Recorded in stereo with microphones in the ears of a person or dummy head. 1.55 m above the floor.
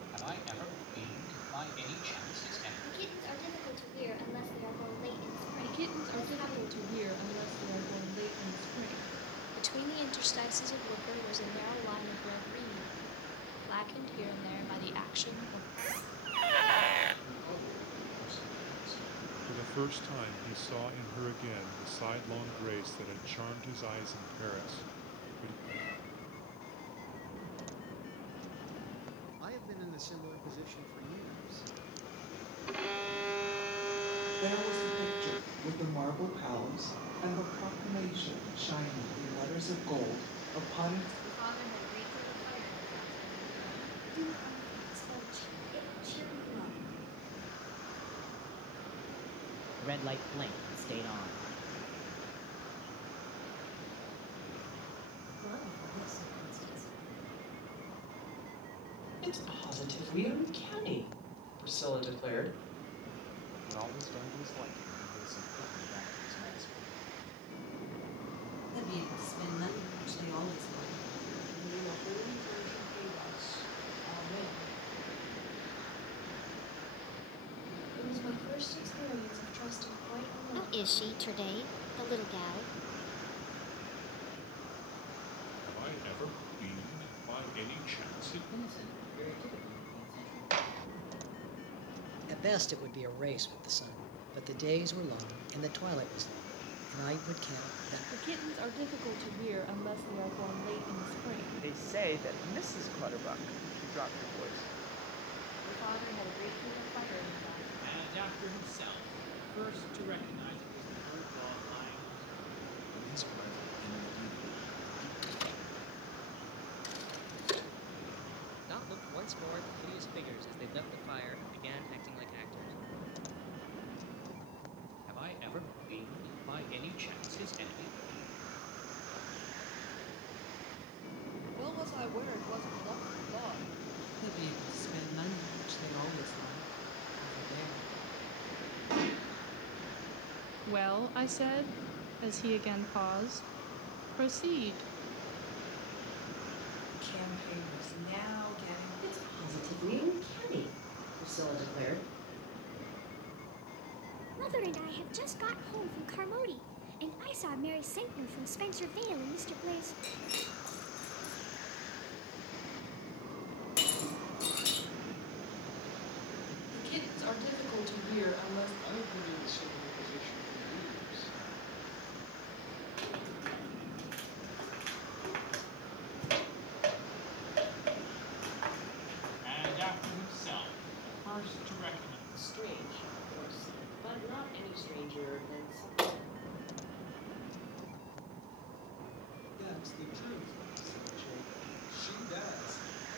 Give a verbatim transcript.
Have I ever been by any chance systemic? Kittens are difficult to rear unless they are born late in spring. Kittens are difficult to rear unless they are born late in spring. Between the interstices of wicker was a narrow line of red reed, blackened here and there by the action of... For the first time he saw in her again the sidelong grace that had charmed his eyes in Paris. I have been in a similar position for years. There was a picture with the marble palace and the proclamation shining in letters of gold upon it. The father had reached for the fire. Do not touch it. Cheer me up. The red light blinked and stayed on. Well, for this circumstance. It's positively uncanny, Priscilla declared. When all was done to his liking, he was completely back to his medicine. They'd be able to spend money, which they always like. And then the Holy Virgin paid us. Amen. It was my first experience of trusting quite alone. How is she today, the little gal? Have I ever been by any chance? Innocent, very typical. At best, it would be a race with the sun, but the days were long and the twilight was long. Night would count. That the kittens are difficult to rear unless they are born late in the spring. They say that Missus Clutterbuck, she dropped her voice. The father had a great deal of fire in his eyes. And after himself, first to recognize it was the old dog lying on his breath in the deep. Dot looked once more at the hideous figures as they left the fire and began acting like actors. Have I ever been, by any chance, his enemy? Well, what I wearing wasn't enough for the dog. They'd be able to spend money, which they always like, over there. Well, I said, as he again paused, proceed. Campaign was now getting... It's positively uncanny, Priscilla declared. Mother and I have just got home from Carmody, and I saw Mary Saintner from Spencer Vale and Mister Blair's... The kittens are difficult to rear unless I've been in a similar position for years. And after himself, the first to recognize. Strange, of course, but not any stranger than something. That's the truth, said Jacob. She does.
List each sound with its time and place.
0.1 s a man speaking: centre (ahead or behind), 8.5 m
2.8 s a woman speaking: 45° left (ahead or behind), 5.5 m
5.6 s a woman speaking: 55° right (ahead or behind), 1.3 m
9.6 s a woman speaking: 60° left (ahead or behind), 1.4 m
15.8 s a squeak: 45° right (ahead or behind), 1.0 m
17.2 s a man speaking: 85° left, 5 m
19.5 s a man speaking: 30° right (ahead or behind), 0.6 m
25.6 s a cat meowing: 50° left (ahead or behind), 2.0 m
29.4 s a man speaking: 65° right (ahead or behind), 1.0 m
32.7 s a violin: 5° right (ahead or behind), 0.7 m
34.4 s a woman speaking: 25° right (ahead or behind), 5 m
41.2 s a woman speaking: 60° right (ahead or behind), 3 m
44.1 s a woman speaking: 50° right (ahead or behind), 6.5 m
49.8 s a man speaking: 10° right (ahead or behind), 0.7 m
55.4 s a woman speaking: 45° right (ahead or behind), 5.5 m
59.2 s a woman speaking: 30° left (ahead or behind), 8 m
63.7 s a man speaking: 20° right (ahead or behind), 1.5 m
68.7 s a woman speaking: 80° left, 5.5 m
71.5 s a woman speaking: 30° left (ahead or behind), 5 m
78.0 s a woman speaking: 45° left (ahead or behind), 7.5 m
80.5 s a woman speaking: 30° left (ahead or behind), 0.7 m
85.7 s a man speaking: 50° left (ahead or behind), 2.5 m
88.5 s a man speaking: 45° left (ahead or behind), 2.5 m
90.5 s a gunshot: 45° right (ahead or behind), 1.1 m
92.3 s a man speaking: 65° right (ahead or behind), 1.2 m
98.1 s a woman speaking: 35° right (ahead or behind), 1.3 m
101.6 s a woman speaking: 15° right (ahead or behind), 1.0 m
105.6 s a woman speaking: 35° left (ahead or behind), 1.4 m
107.8 s a man speaking: 50° right (ahead or behind), 2.5 m
112.9 s a man speaking: 65° left (ahead or behind), 2 m
115.2 s a crack: 75° left (ahead or behind), 10 m
118.7 s a man speaking: 65° right (ahead or behind), 0.8 m
125.1 s a man speaking: 50° right (ahead or behind), 1.4 m
131.6 s a woman speaking: 35° right (ahead or behind), 1.8 m
134.2 s a woman speaking: 65° left (ahead or behind), 1.5 m
138.9 s hammering: 70° right (ahead or behind), 2.5 m
140.7 s a woman speaking: 80° right, 0.5 m
146.9 s a woman speaking: 75° left (ahead or behind), 4.5 m
149.0 s a woman speaking: 55° right (ahead or behind), 4 m
154.4 s a woman speaking: 50° right (ahead or behind), 0.6 m
160.0 s breaking glass: 70° left (ahead or behind), 5 m
166.7 s a woman speaking: 75° left (ahead or behind), 7.5 m
168.8 s a man speaking: 40° left (ahead or behind), 8 m
173.0 s a rattle: 50° right (ahead or behind), 3 m
179.4 s a man speaking: 5° left (ahead or behind), 8 m
182.3 s a woman speaking: 25° left (ahead or behind), 5 m
186.0 s a thud: centre (ahead or behind), 3 m
189.6 s a woman speaking: 55° left (ahead or behind), 6 m